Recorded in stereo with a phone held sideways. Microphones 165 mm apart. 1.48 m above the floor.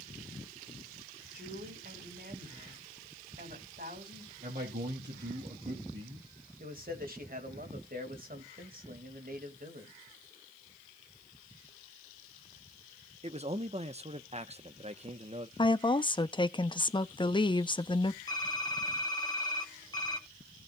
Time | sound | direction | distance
1.3 | a woman speaking | 75° right (ahead or behind) | 5 m
4.4 | a man speaking | 80° right | 2.5 m
6.6 | a man speaking | 65° right (ahead or behind) | 2 m
13.2 | a man speaking | 40° right (ahead or behind) | 0.9 m
15.6 | a woman speaking | 30° left (ahead or behind) | 0.6 m
18.3 | typing on a keyboard | 25° left (ahead or behind) | 1.2 m